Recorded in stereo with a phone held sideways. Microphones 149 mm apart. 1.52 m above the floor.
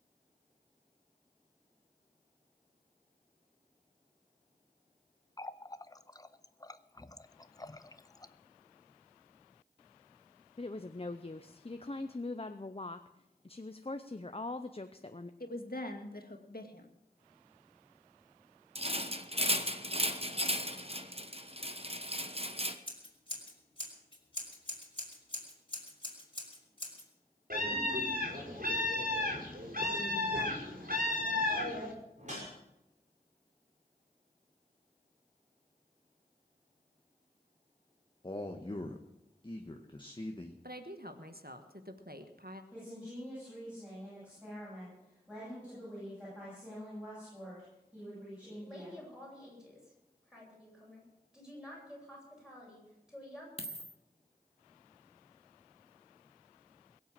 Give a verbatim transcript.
But it was of no use. He declined to move out of her walk, and she was forced to hear all the jokes that were made. It was then that Hook bit him. All Europe, eager to see the... But I did help myself to the plate pile. His ingenious reasoning and experiment led him to believe that by sailing westward, he would reach India. Lady of all the ages, cried the newcomer, did you not give hospitality to a young...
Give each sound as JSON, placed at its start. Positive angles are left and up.
{"t": 5.4, "sound": "a running tap", "side_deg": 20, "distance_m": 0.6}
{"t": 10.6, "sound": "a woman speaking", "side_deg": 35, "distance_m": 0.6}
{"t": 15.4, "sound": "a woman speaking", "side_deg": 70, "distance_m": 2.0}
{"t": 18.8, "sound": "a rattle", "side_deg": -40, "distance_m": 1.1}
{"t": 22.9, "sound": "scissors", "side_deg": 35, "distance_m": 4.5}
{"t": 27.5, "sound": "a scream", "side_deg": -65, "distance_m": 5.5}
{"t": 32.2, "sound": "a whoosh", "side_deg": -50, "distance_m": 5.5}
{"t": 38.2, "sound": "a man speaking", "side_deg": 30, "distance_m": 1.2}
{"t": 40.6, "sound": "a woman speaking", "side_deg": -75, "distance_m": 1.3}
{"t": 42.7, "sound": "a woman speaking", "side_deg": -10, "distance_m": 9.5}
{"t": 48.6, "sound": "a woman speaking", "side_deg": -5, "distance_m": 8.5}
{"t": 53.6, "sound": "a dropped coin", "side_deg": 35, "distance_m": 1.4}